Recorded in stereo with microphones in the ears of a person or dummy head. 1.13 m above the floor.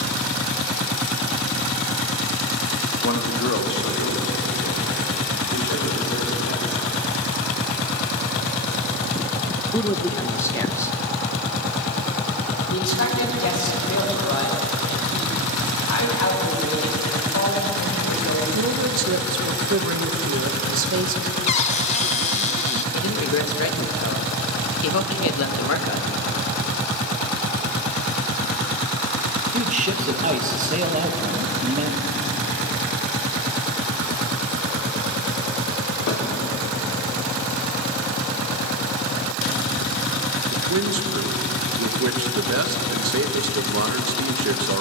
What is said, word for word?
One of the girls showed me. Who was behind the scams? The expected guests failed to arrive. I would outwardly all the Gilbert Swift's were quivering with fear. His face was... He regrets striking the fellow. He hoped he had left a mark on him. Huge ships of ice sailed out from him and met. The twin screw, with which the best and safest of modern steamships are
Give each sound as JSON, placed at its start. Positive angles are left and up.
{"t": 3.0, "sound": "a man speaking", "side_deg": 55, "distance_m": 1.5}
{"t": 9.7, "sound": "a man speaking", "side_deg": 20, "distance_m": 0.8}
{"t": 12.7, "sound": "a man speaking", "side_deg": 75, "distance_m": 5.5}
{"t": 18.5, "sound": "a woman speaking", "side_deg": -65, "distance_m": 1.0}
{"t": 21.5, "sound": "a cupboard door", "side_deg": 45, "distance_m": 1.0}
{"t": 22.9, "sound": "a man speaking", "side_deg": 75, "distance_m": 1.9}
{"t": 29.5, "sound": "a man speaking", "side_deg": -45, "distance_m": 1.4}
{"t": 36.1, "sound": "a snare drum", "side_deg": 60, "distance_m": 4.0}
{"t": 40.5, "sound": "a man speaking", "side_deg": -65, "distance_m": 1.2}